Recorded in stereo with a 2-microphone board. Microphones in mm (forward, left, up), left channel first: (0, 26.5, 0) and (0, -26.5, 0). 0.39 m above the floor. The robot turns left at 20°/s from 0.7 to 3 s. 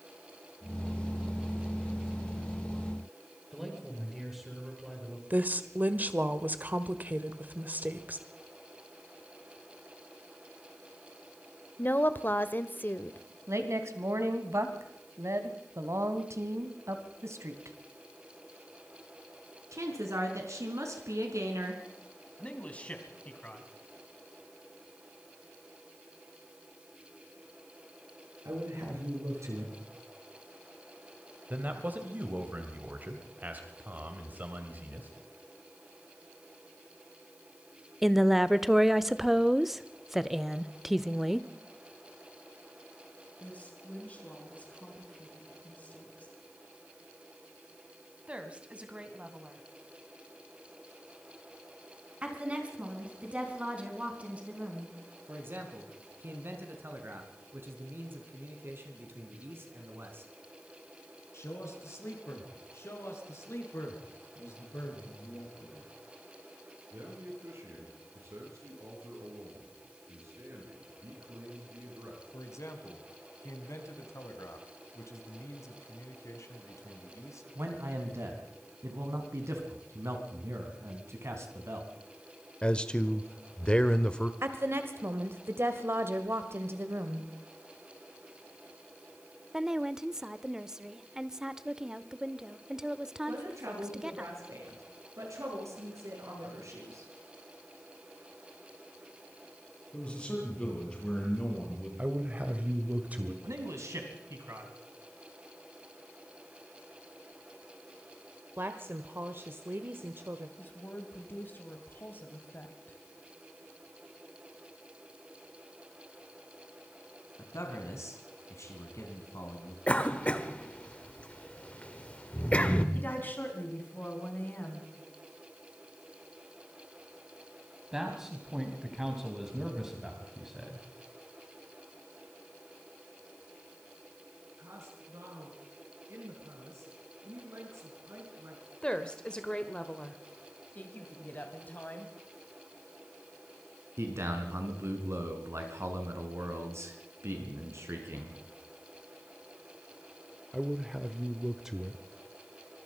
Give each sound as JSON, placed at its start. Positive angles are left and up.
{"t": 3.5, "sound": "a man speaking", "side_deg": 0, "distance_m": 6.5}
{"t": 5.3, "sound": "a woman speaking", "side_deg": -35, "distance_m": 1.4}
{"t": 11.8, "sound": "a woman speaking", "side_deg": 40, "distance_m": 1.1}
{"t": 13.5, "sound": "a woman speaking", "side_deg": -60, "distance_m": 2.5}
{"t": 19.7, "sound": "a woman speaking", "side_deg": -75, "distance_m": 4.0}
{"t": 22.4, "sound": "a man speaking", "side_deg": 25, "distance_m": 3.0}
{"t": 28.4, "sound": "a man speaking", "side_deg": -70, "distance_m": 7.5}
{"t": 31.5, "sound": "a man speaking", "side_deg": -35, "distance_m": 2.5}
{"t": 38.0, "sound": "a woman speaking", "side_deg": -5, "distance_m": 0.8}
{"t": 43.4, "sound": "a woman speaking", "side_deg": 30, "distance_m": 6.0}
{"t": 48.3, "sound": "a woman speaking", "side_deg": -20, "distance_m": 2.5}
{"t": 52.2, "sound": "a woman speaking", "side_deg": -25, "distance_m": 4.5}
{"t": 55.3, "sound": "a man speaking", "side_deg": -45, "distance_m": 3.5}
{"t": 61.3, "sound": "a man speaking", "side_deg": 60, "distance_m": 5.5}
{"t": 66.9, "sound": "a man speaking", "side_deg": -65, "distance_m": 7.0}
{"t": 72.3, "sound": "a man speaking", "side_deg": 70, "distance_m": 3.0}
{"t": 77.5, "sound": "a man speaking", "side_deg": -60, "distance_m": 4.0}
{"t": 82.6, "sound": "a man speaking", "side_deg": 20, "distance_m": 1.2}
{"t": 84.4, "sound": "a woman speaking", "side_deg": -50, "distance_m": 1.7}
{"t": 89.5, "sound": "a woman speaking", "side_deg": -10, "distance_m": 0.9}
{"t": 93.3, "sound": "a woman speaking", "side_deg": -80, "distance_m": 8.5}
{"t": 99.9, "sound": "a man speaking", "side_deg": 20, "distance_m": 8.5}
{"t": 102.0, "sound": "a man speaking", "side_deg": -30, "distance_m": 2.0}
{"t": 103.4, "sound": "a man speaking", "side_deg": -70, "distance_m": 3.5}
{"t": 108.6, "sound": "a woman speaking", "side_deg": -45, "distance_m": 1.2}
{"t": 110.6, "sound": "a woman speaking", "side_deg": 40, "distance_m": 2.5}
{"t": 117.4, "sound": "a man speaking", "side_deg": 65, "distance_m": 3.5}
{"t": 119.9, "sound": "a cough", "side_deg": 25, "distance_m": 1.6}
{"t": 123.0, "sound": "a woman speaking", "side_deg": 35, "distance_m": 4.5}
{"t": 127.9, "sound": "a man speaking", "side_deg": -10, "distance_m": 3.0}
{"t": 134.6, "sound": "a man speaking", "side_deg": -60, "distance_m": 5.0}
{"t": 138.8, "sound": "a woman speaking", "side_deg": 15, "distance_m": 1.4}
{"t": 140.8, "sound": "a woman speaking", "side_deg": 30, "distance_m": 2.5}
{"t": 144.0, "sound": "a man speaking", "side_deg": -60, "distance_m": 3.5}
{"t": 150.5, "sound": "a man speaking", "side_deg": -10, "distance_m": 0.9}